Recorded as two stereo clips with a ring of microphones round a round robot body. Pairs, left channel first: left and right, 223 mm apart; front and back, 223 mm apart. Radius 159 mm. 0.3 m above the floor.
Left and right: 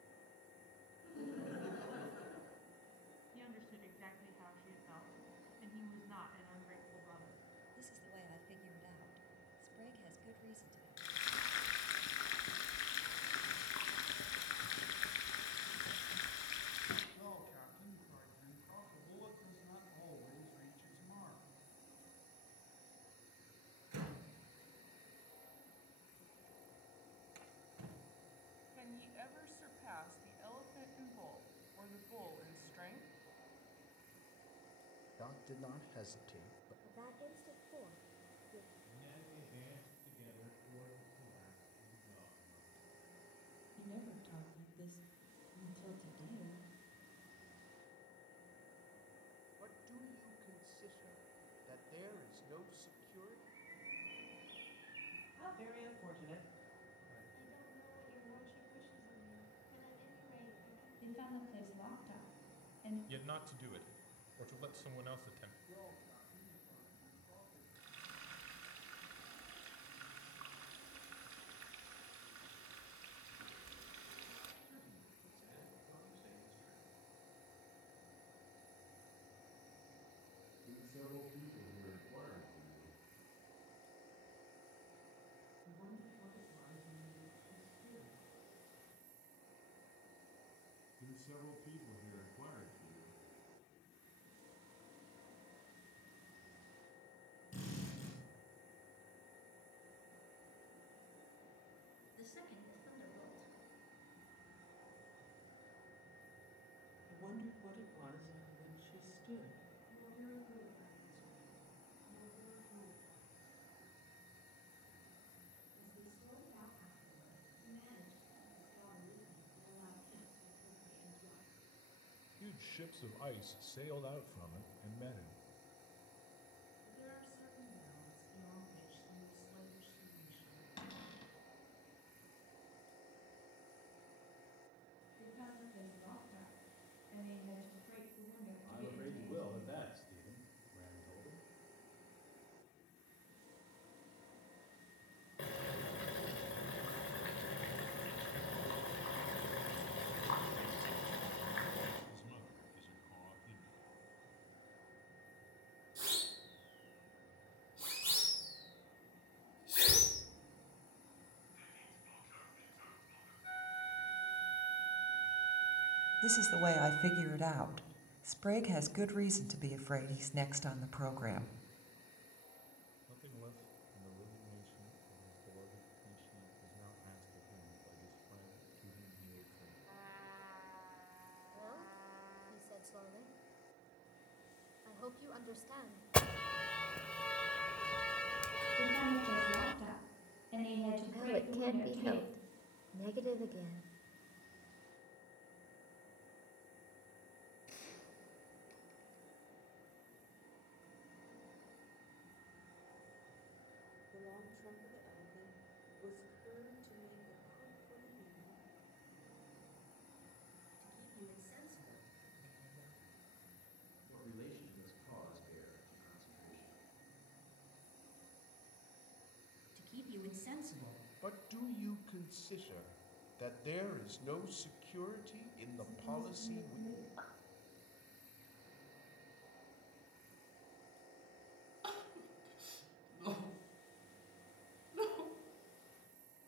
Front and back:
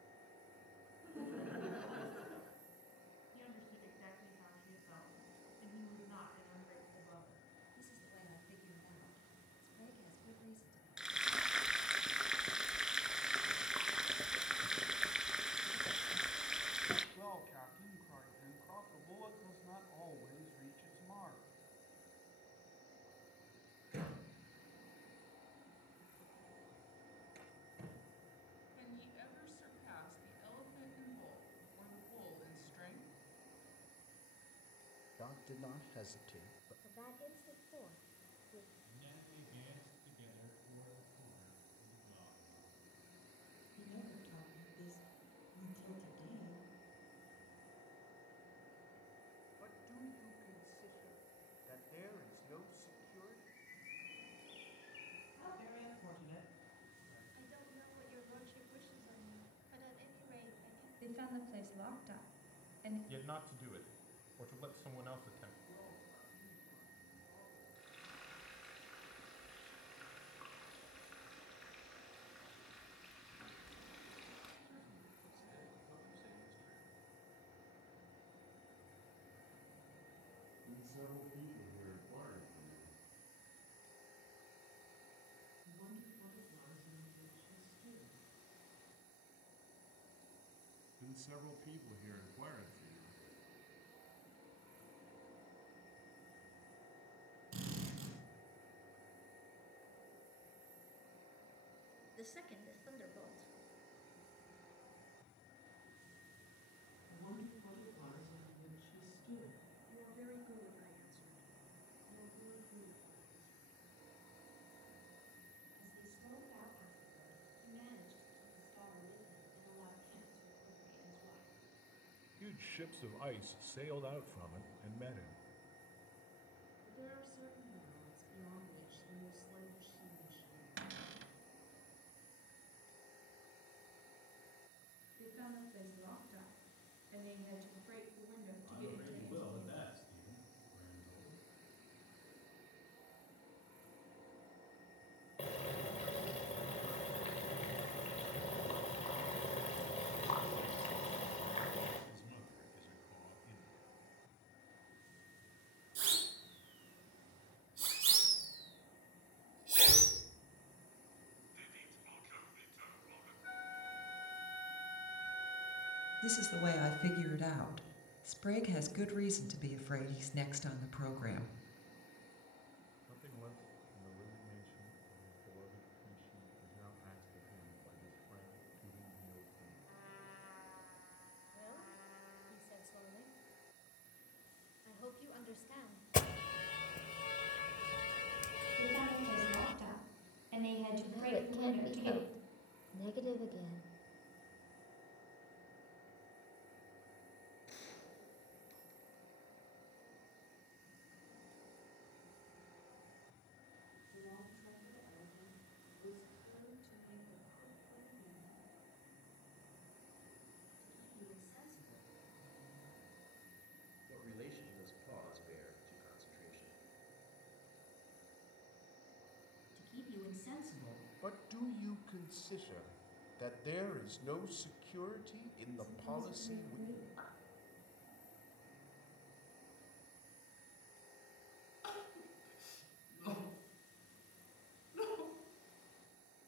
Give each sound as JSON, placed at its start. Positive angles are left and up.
{"t": 1.0, "sound": "laughter", "azimuth_deg": 100, "distance_m": 4.5}
{"t": 3.3, "sound": "a woman speaking", "azimuth_deg": -5, "distance_m": 3.0}
{"t": 7.8, "sound": "a woman speaking", "azimuth_deg": -45, "distance_m": 2.0}
{"t": 11.0, "sound": "frying", "azimuth_deg": 95, "distance_m": 1.1}
{"t": 17.1, "sound": "a man speaking", "azimuth_deg": 80, "distance_m": 2.5}
{"t": 23.9, "sound": "a door slam", "azimuth_deg": -120, "distance_m": 3.0}
{"t": 28.8, "sound": "a woman speaking", "azimuth_deg": -10, "distance_m": 2.5}
{"t": 35.2, "sound": "a man speaking", "azimuth_deg": 40, "distance_m": 1.0}
{"t": 36.8, "sound": "a woman speaking", "azimuth_deg": -60, "distance_m": 0.9}
{"t": 38.9, "sound": "a man speaking", "azimuth_deg": -155, "distance_m": 8.5}
{"t": 43.8, "sound": "a woman speaking", "azimuth_deg": 20, "distance_m": 7.0}
{"t": 49.6, "sound": "a man speaking", "azimuth_deg": -60, "distance_m": 1.4}
{"t": 53.5, "sound": "a bird", "azimuth_deg": -20, "distance_m": 2.0}
{"t": 55.4, "sound": "a man speaking", "azimuth_deg": 5, "distance_m": 7.5}
{"t": 57.3, "sound": "a woman speaking", "azimuth_deg": 150, "distance_m": 2.0}
{"t": 61.0, "sound": "a woman speaking", "azimuth_deg": 150, "distance_m": 2.0}
{"t": 63.1, "sound": "a man speaking", "azimuth_deg": -100, "distance_m": 1.1}
{"t": 65.7, "sound": "a man speaking", "azimuth_deg": 10, "distance_m": 7.5}
{"t": 67.8, "sound": "frying", "azimuth_deg": -90, "distance_m": 3.5}
{"t": 74.6, "sound": "a man speaking", "azimuth_deg": -140, "distance_m": 4.5}
{"t": 80.7, "sound": "a man speaking", "azimuth_deg": 175, "distance_m": 6.5}
{"t": 85.7, "sound": "a woman speaking", "azimuth_deg": 170, "distance_m": 8.0}
{"t": 91.0, "sound": "a man speaking", "azimuth_deg": 155, "distance_m": 2.0}
{"t": 97.5, "sound": "a drill", "azimuth_deg": 160, "distance_m": 5.0}
{"t": 102.2, "sound": "a woman speaking", "azimuth_deg": 90, "distance_m": 5.0}
{"t": 107.1, "sound": "a woman speaking", "azimuth_deg": -10, "distance_m": 9.0}
{"t": 109.9, "sound": "a woman speaking", "azimuth_deg": 145, "distance_m": 6.0}
{"t": 112.0, "sound": "a woman speaking", "azimuth_deg": 175, "distance_m": 7.0}
{"t": 115.8, "sound": "a woman speaking", "azimuth_deg": -155, "distance_m": 7.5}
{"t": 122.4, "sound": "a man speaking", "azimuth_deg": 120, "distance_m": 1.0}
{"t": 126.8, "sound": "a woman speaking", "azimuth_deg": 110, "distance_m": 5.0}
{"t": 130.8, "sound": "a cupboard door", "azimuth_deg": 160, "distance_m": 1.4}
{"t": 135.2, "sound": "a woman speaking", "azimuth_deg": 160, "distance_m": 5.5}
{"t": 138.7, "sound": "a man speaking", "azimuth_deg": 15, "distance_m": 10.0}
{"t": 145.4, "sound": "boiling", "azimuth_deg": 60, "distance_m": 7.5}
{"t": 152.1, "sound": "a man speaking", "azimuth_deg": 35, "distance_m": 2.5}
{"t": 155.9, "sound": "a siren", "azimuth_deg": -170, "distance_m": 6.5}
{"t": 161.6, "sound": "whispering", "azimuth_deg": 145, "distance_m": 3.0}
{"t": 163.4, "sound": "a flute", "azimuth_deg": 25, "distance_m": 5.0}
{"t": 166.2, "sound": "a woman speaking", "azimuth_deg": -15, "distance_m": 1.6}
{"t": 173.1, "sound": "a man speaking", "azimuth_deg": -105, "distance_m": 1.2}
{"t": 179.9, "sound": "a trumpet", "azimuth_deg": -15, "distance_m": 2.0}
{"t": 181.5, "sound": "a woman speaking", "azimuth_deg": -30, "distance_m": 1.3}
{"t": 186.1, "sound": "an alarm", "azimuth_deg": 10, "distance_m": 0.8}
{"t": 188.8, "sound": "a woman speaking", "azimuth_deg": -165, "distance_m": 7.0}
{"t": 191.1, "sound": "a woman speaking", "azimuth_deg": -35, "distance_m": 0.9}
{"t": 197.7, "sound": "a gunshot", "azimuth_deg": 35, "distance_m": 3.5}
{"t": 204.1, "sound": "a woman speaking", "azimuth_deg": -15, "distance_m": 9.5}
{"t": 210.8, "sound": "a man speaking", "azimuth_deg": -40, "distance_m": 5.0}
{"t": 214.1, "sound": "a man speaking", "azimuth_deg": 145, "distance_m": 5.0}
{"t": 219.8, "sound": "a man speaking", "azimuth_deg": -45, "distance_m": 3.5}
{"t": 221.2, "sound": "a man speaking", "azimuth_deg": 50, "distance_m": 1.3}
{"t": 225.8, "sound": "a woman speaking", "azimuth_deg": 155, "distance_m": 8.5}
{"t": 227.2, "sound": "a clap", "azimuth_deg": 10, "distance_m": 8.0}
{"t": 231.8, "sound": "crying", "azimuth_deg": -25, "distance_m": 3.5}